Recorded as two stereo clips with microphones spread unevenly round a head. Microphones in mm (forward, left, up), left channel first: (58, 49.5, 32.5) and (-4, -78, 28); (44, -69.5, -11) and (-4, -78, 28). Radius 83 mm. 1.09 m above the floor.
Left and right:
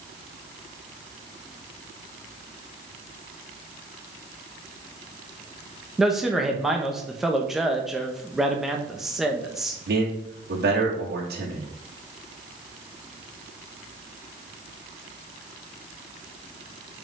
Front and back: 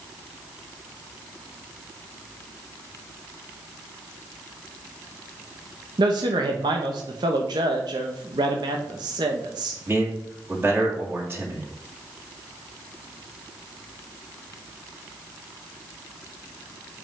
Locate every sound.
6.0 s a man speaking: 155° left, 1.0 m
9.9 s a man speaking: 120° right, 2.5 m